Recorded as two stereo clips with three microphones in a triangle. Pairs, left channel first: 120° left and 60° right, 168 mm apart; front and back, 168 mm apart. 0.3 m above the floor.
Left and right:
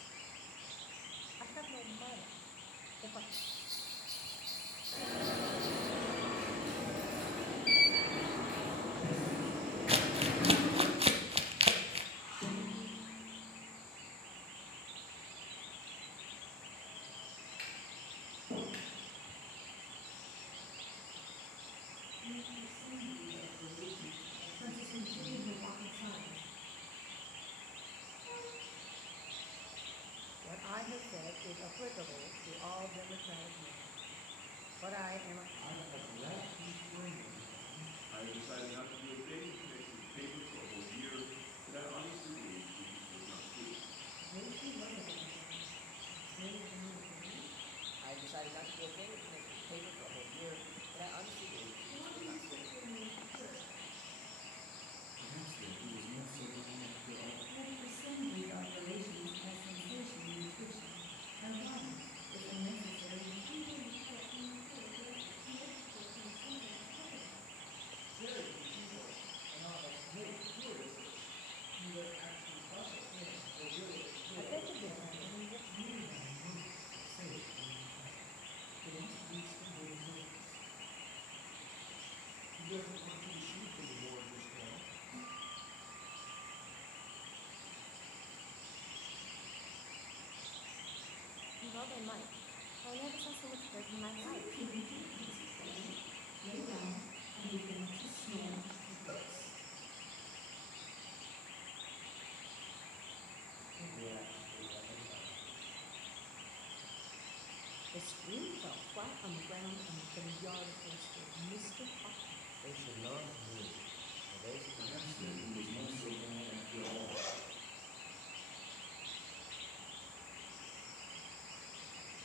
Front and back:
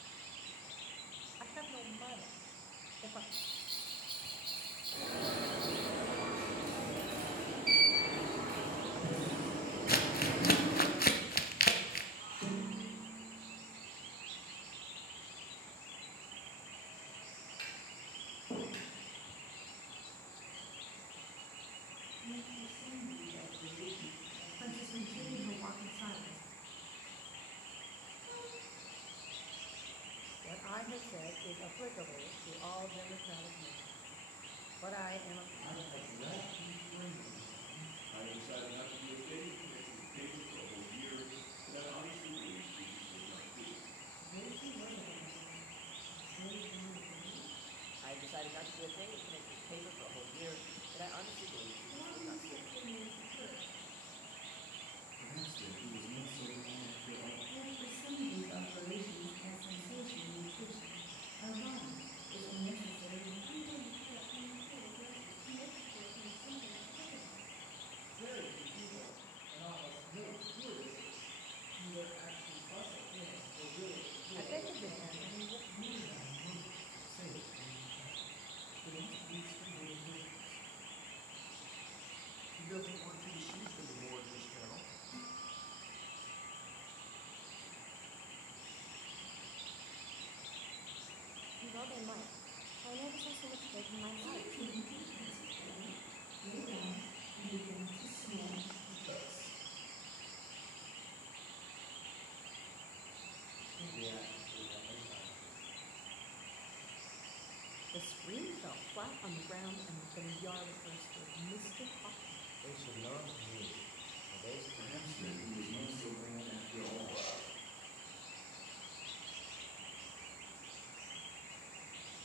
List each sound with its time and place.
1.4 s a woman speaking: 95° left, 0.9 m
3.3 s a bell: 125° right, 1.5 m
4.9 s an alarm: 145° right, 4.5 m
9.9 s crumpling: 10° right, 0.9 m
12.2 s dishes clattering: 155° right, 2.5 m
17.6 s tapping: 65° right, 4.5 m
22.2 s a woman speaking: 95° right, 3.5 m
24.6 s a woman speaking: 95° right, 3 m
28.3 s a flute: straight behind, 2.5 m
30.4 s a man speaking: 25° right, 0.9 m
35.5 s a man speaking: 10° right, 4 m
38.1 s a man speaking: 145° right, 3.5 m
44.2 s a woman speaking: 10° left, 3.5 m
48.0 s a man speaking: 110° right, 1.2 m
51.9 s a woman speaking: 50° left, 4.5 m
55.2 s a man speaking: 35° right, 2.5 m
57.5 s a woman speaking: 60° right, 3.5 m
63.4 s a woman speaking: 10° right, 2.5 m
68.2 s a woman speaking: 90° right, 6 m
74.4 s a woman speaking: 100° left, 0.9 m
75.7 s a man speaking: 20° right, 2 m
82.6 s a man speaking: 95° right, 2 m
85.1 s a guitar: 75° right, 4 m
91.6 s a woman speaking: straight behind, 0.9 m
94.2 s a woman speaking: 20° left, 3.5 m
99.1 s a cowbell: 140° right, 5.5 m
103.8 s a man speaking: 105° right, 5 m
107.9 s a woman speaking: 70° right, 0.9 m
112.6 s a man speaking: 10° right, 1.4 m
114.8 s a man speaking: 115° right, 6.5 m
116.8 s a zipper: 50° left, 1.1 m